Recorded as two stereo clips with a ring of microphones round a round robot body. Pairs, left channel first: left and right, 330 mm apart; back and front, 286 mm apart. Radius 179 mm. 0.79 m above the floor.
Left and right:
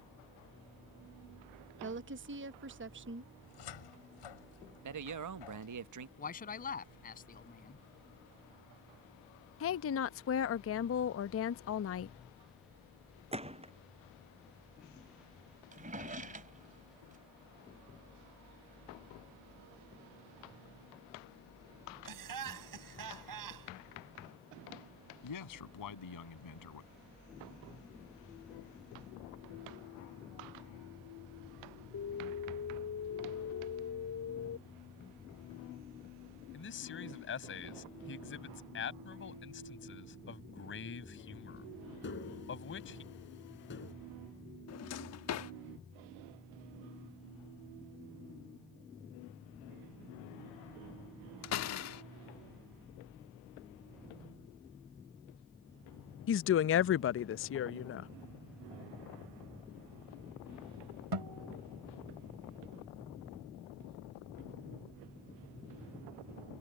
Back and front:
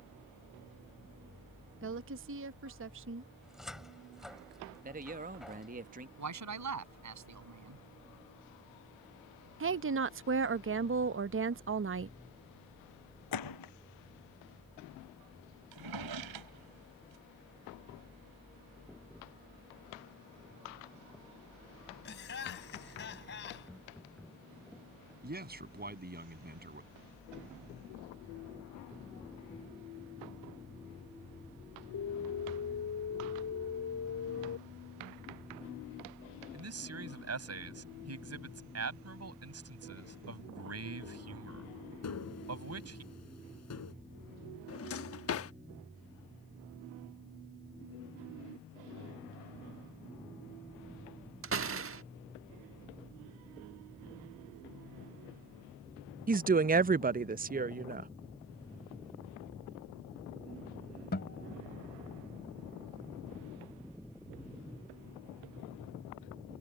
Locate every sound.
1.8 s a woman speaking: 40° right
3.4 s a cupboard door: 90° left
4.8 s a man speaking: 60° right
6.2 s a man speaking: 25° left
9.6 s a woman speaking: 45° left
13.3 s a gunshot: 165° right
15.7 s a drawer: 20° right
22.1 s laughter: 120° right
25.2 s a man speaking: 55° left
31.9 s an alarm: 145° left
36.5 s a man speaking: 35° left
42.0 s tapping: 150° left
44.7 s a drawer: 135° left
51.4 s a door slam: 45° left
56.3 s a woman speaking: 55° left
61.1 s a guitar: 115° right